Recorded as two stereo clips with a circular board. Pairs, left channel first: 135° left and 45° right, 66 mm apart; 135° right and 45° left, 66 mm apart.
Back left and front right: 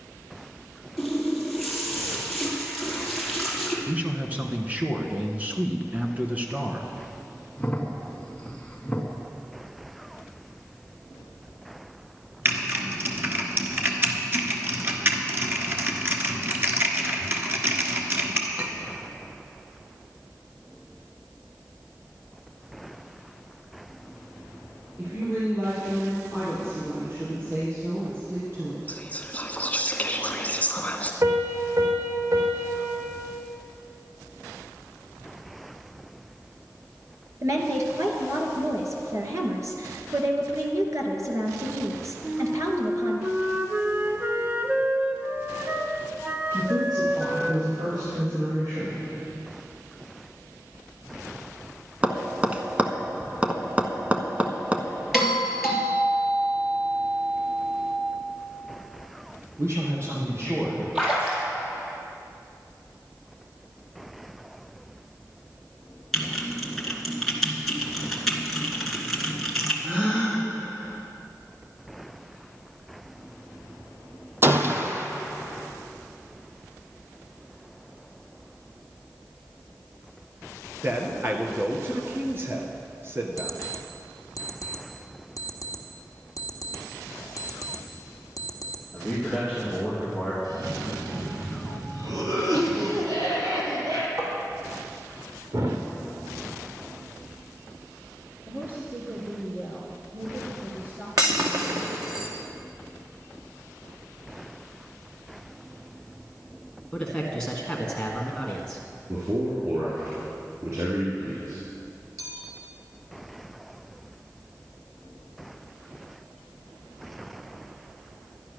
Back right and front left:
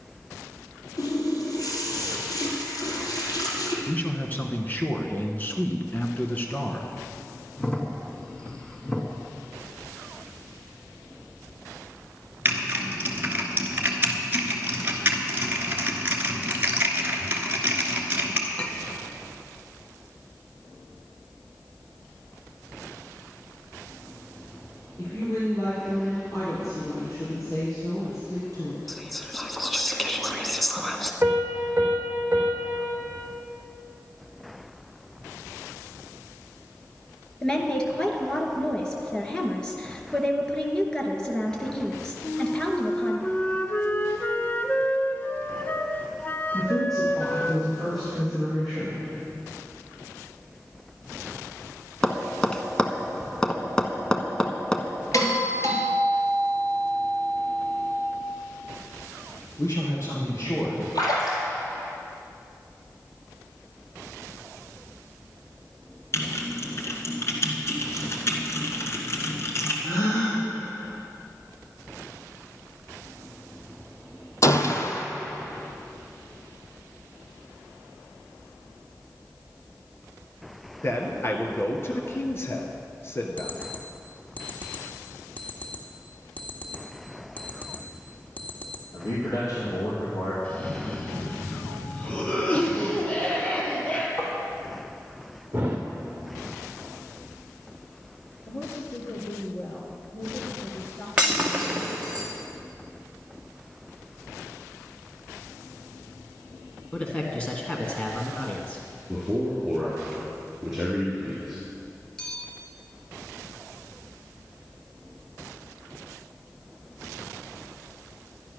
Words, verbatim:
We shall have something short and sweet after the star. If you really like him, I don't see why you shouldn't say so and stick to it. Please, it's just getting crazy this class. The men made quite a lot of noise with their hammers, for they were putting new gutters around the eaves and pounding upon them. The food supply was the first consideration. We shall have something short. Then I will go to the King's Head. Sit down. A reproduction of a work of art. The horses did go really well. No difficulty stopping. What effect do such habits have on the audience? Before or after, whichever you please.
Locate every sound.
1.0 s a running tap: 135° right, 2.5 m
3.9 s a man speaking: 95° right, 1.3 m
7.6 s a crack: 175° left, 1.5 m
12.4 s typing on a keyboard: 5° right, 1.3 m
18.6 s a clink: 85° right, 0.8 m
25.0 s a woman speaking: 95° right, 5 m
28.9 s whispering: 140° left, 1.1 m
31.2 s a piano: 20° right, 3.5 m
37.4 s a woman speaking: 60° right, 2 m
42.2 s a flute: 90° right, 1.1 m
46.5 s a woman speaking: 50° right, 5.5 m
52.0 s tapping: 75° right, 1.1 m
55.1 s a doorbell: 130° right, 3 m
59.6 s a man speaking: 90° right, 5.5 m
61.0 s a splash: 120° right, 4 m
66.1 s typing on a keyboard: 140° right, 1.9 m
69.8 s a gasp: 115° right, 4.5 m
74.4 s a gunshot: 95° right, 0.9 m
80.8 s a man speaking: 90° right, 2 m
83.4 s an alarm clock: 160° left, 1.5 m
88.9 s a man speaking: 115° right, 3.5 m
90.4 s a cough: 65° right, 3.5 m
94.2 s tapping: 80° right, 3.5 m
95.5 s a thud: 15° right, 2.5 m
98.5 s a woman speaking: 100° right, 2.0 m
101.2 s breaking glass: 25° right, 2.5 m
106.9 s a man speaking: 170° right, 1.4 m
109.1 s a man speaking: 35° right, 3 m
112.2 s a bell: 55° right, 2.5 m